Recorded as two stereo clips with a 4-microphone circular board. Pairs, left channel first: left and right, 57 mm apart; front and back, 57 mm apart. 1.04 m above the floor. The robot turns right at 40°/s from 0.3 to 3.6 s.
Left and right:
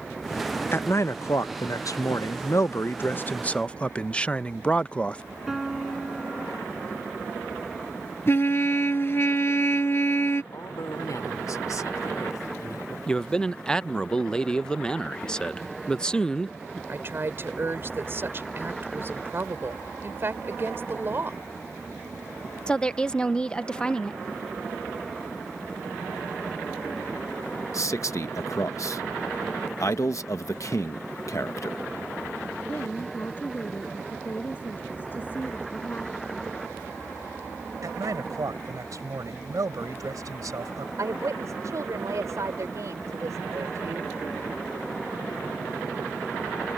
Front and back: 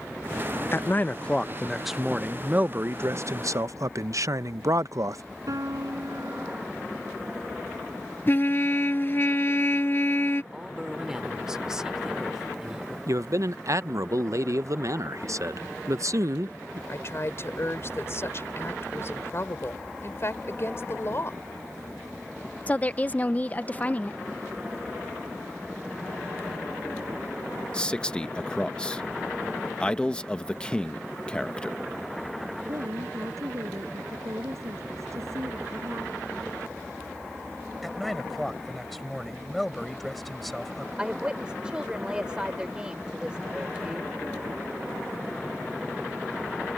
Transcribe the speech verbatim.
At nine o'clock the next morning, Melbury dressed himself up in shining broadcloth. "You have been an admirable lady of the manor," he said, "but soon—" I tried to urge that such an act was improbable, in fact against the law. So there is no need of defining it. Sixty across. Idols of the King character. At nine o'clock the next morning, Melbury dressed himself up. I have witnessed children lay aside their game for this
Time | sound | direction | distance
0.7 | a man speaking | 45° left | ?
5.5 | a piano | 175° right | ?
8.3 | a trumpet | 50° left | ?
10.5 | a man speaking | 100° left | ?
13.1 | a man speaking | 165° left | ?
16.9 | a woman speaking | 40° right | ?
22.7 | a woman speaking | 30° left | ?
27.7 | a man speaking | 70° left | ?
32.7 | a woman speaking | 145° left | ?
37.8 | a man speaking | 90° right | ?
41.0 | a woman speaking | 105° right | ?